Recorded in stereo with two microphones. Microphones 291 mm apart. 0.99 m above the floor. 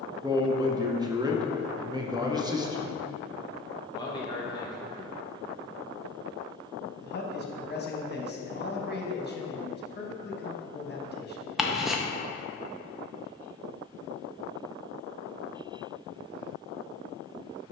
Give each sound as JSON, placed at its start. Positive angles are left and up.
{"t": 0.2, "sound": "a man speaking", "side_deg": -15, "distance_m": 0.6}
{"t": 4.0, "sound": "a man speaking", "side_deg": 15, "distance_m": 0.8}
{"t": 7.0, "sound": "a man speaking", "side_deg": 35, "distance_m": 0.8}
{"t": 11.6, "sound": "ticking", "side_deg": 0, "distance_m": 0.6}